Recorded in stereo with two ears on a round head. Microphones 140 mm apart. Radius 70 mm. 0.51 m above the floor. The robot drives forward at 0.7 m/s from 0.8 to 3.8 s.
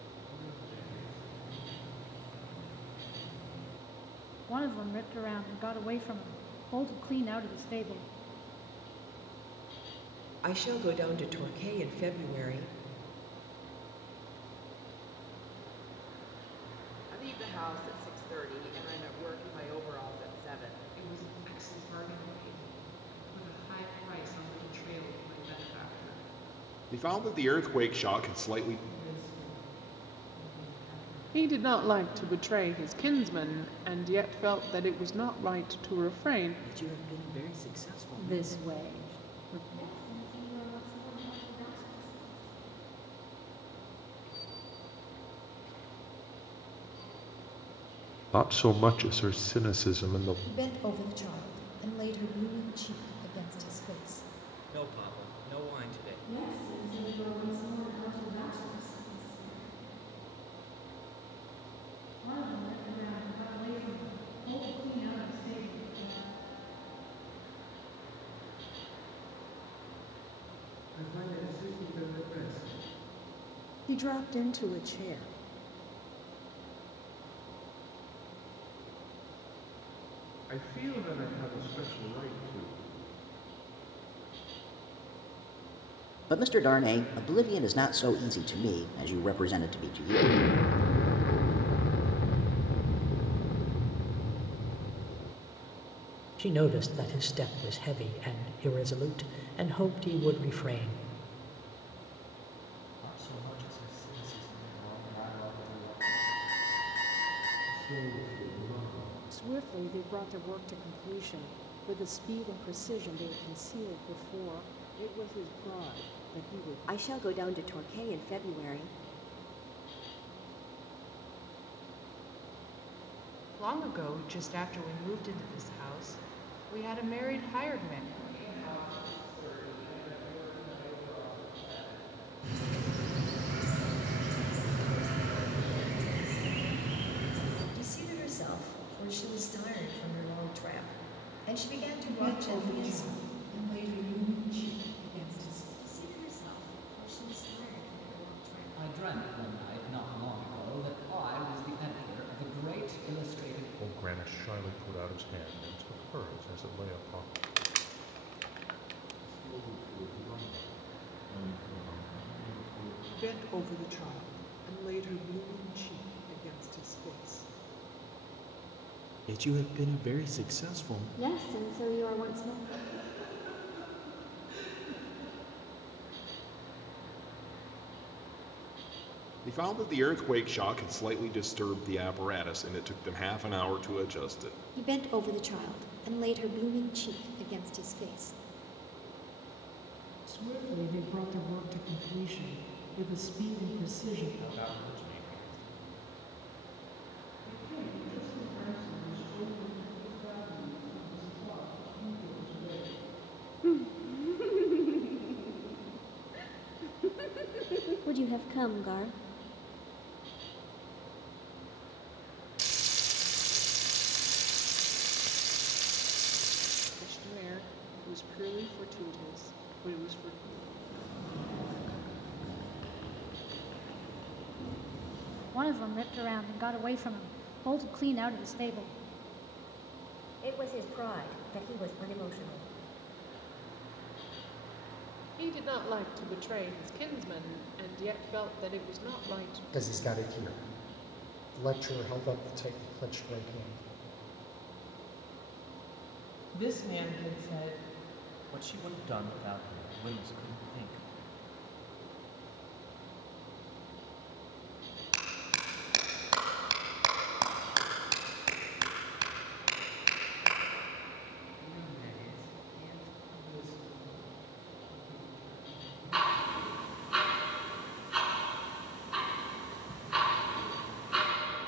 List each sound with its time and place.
0.2 s a man speaking: 35° right (ahead or behind), 5.5 m; by 1.9 s 40° right (ahead or behind), 5 m
4.5 s a woman speaking: 15° left (ahead or behind), 0.7 m
10.4 s a woman speaking: 60° right (ahead or behind), 1.8 m
17.1 s a woman speaking: 5° right (ahead or behind), 1.6 m
21.0 s a woman speaking: 80° left, 6 m
26.9 s a man speaking: 5° left (ahead or behind), 1.1 m
28.9 s a woman speaking: 10° left (ahead or behind), 9 m
31.3 s a woman speaking: 20° right (ahead or behind), 0.7 m
36.6 s a man speaking: 5° left (ahead or behind), 1.3 m
38.2 s a woman speaking: 20° right (ahead or behind), 1.1 m
39.7 s a woman speaking: 50° left (ahead or behind), 7.5 m
44.2 s a squeak: 65° left (ahead or behind), 8 m
48.3 s a man speaking: 10° left (ahead or behind), 0.7 m
50.5 s a woman speaking: 30° left (ahead or behind), 1.9 m
54.7 s a man speaking: 65° right (ahead or behind), 1.7 m
56.3 s a woman speaking: 30° left (ahead or behind), 7 m
62.2 s a woman speaking: 75° left (ahead or behind), 4 m
66.0 s a guitar: 80° left, 5.5 m
70.9 s a man speaking: 75° left (ahead or behind), 8.5 m
73.9 s a woman speaking: 25° left (ahead or behind), 1.0 m
80.5 s a man speaking: 15° left (ahead or behind), 6 m
86.3 s a man speaking: 30° left (ahead or behind), 0.8 m
90.1 s an explosion: 65° left (ahead or behind), 0.5 m
96.4 s a man speaking: centre (ahead or behind), 1.3 m
103.0 s a man speaking: 50° left (ahead or behind), 3 m
106.0 s an alarm clock: 15° left (ahead or behind), 4 m
107.7 s a man speaking: 40° right (ahead or behind), 5 m
109.3 s a woman speaking: 20° right (ahead or behind), 0.8 m
115.0 s a woman speaking: 30° left (ahead or behind), 0.9 m
116.9 s a woman speaking: 15° left (ahead or behind), 0.8 m
123.6 s a woman speaking: centre (ahead or behind), 1.5 m
128.1 s a woman speaking: 25° left (ahead or behind), 8.5 m
132.4 s a bird: 55° right (ahead or behind), 4 m
137.8 s a woman speaking: 65° left (ahead or behind), 3 m
142.1 s a woman speaking: 35° right (ahead or behind), 4 m
145.8 s a woman speaking: 80° left, 4 m
148.8 s a man speaking: 45° right (ahead or behind), 3 m
153.8 s a man speaking: 25° right (ahead or behind), 1.7 m
157.3 s crushing: 50° right (ahead or behind), 0.6 m
159.2 s a man speaking: 10° right (ahead or behind), 4.5 m
163.1 s a woman speaking: 15° left (ahead or behind), 1.6 m
169.3 s a man speaking: 40° right (ahead or behind), 1.0 m
171.2 s a woman speaking: 25° left (ahead or behind), 1.6 m
172.6 s a giggle: 30° right (ahead or behind), 8.5 m
179.4 s a man speaking: centre (ahead or behind), 0.9 m
184.8 s a woman speaking: 35° right (ahead or behind), 1.2 m
190.3 s a woman speaking: 45° right (ahead or behind), 4 m
194.4 s a man speaking: 50° left (ahead or behind), 3 m
197.4 s a woman speaking: 20° left (ahead or behind), 10 m
203.6 s laughter: 15° left (ahead or behind), 1.1 m
208.1 s a woman speaking: 35° left (ahead or behind), 0.7 m
212.6 s frying: 45° right (ahead or behind), 1.2 m
217.0 s a woman speaking: 25° right (ahead or behind), 1.1 m
220.4 s a sliding door: 20° left (ahead or behind), 5.5 m
225.5 s a woman speaking: 20° right (ahead or behind), 0.8 m
230.4 s a woman speaking: 15° left (ahead or behind), 2 m
235.4 s a woman speaking: 30° right (ahead or behind), 1.4 m
239.7 s a man speaking: 30° left (ahead or behind), 2 m
246.5 s a woman speaking: 35° left (ahead or behind), 2.5 m
248.5 s a man speaking: 35° right (ahead or behind), 2.5 m
255.1 s a clap: 30° right (ahead or behind), 3 m
261.6 s a man speaking: 80° left, 3.5 m
263.3 s a woman speaking: 20° right (ahead or behind), 6 m
266.1 s ticking: 5° right (ahead or behind), 6 m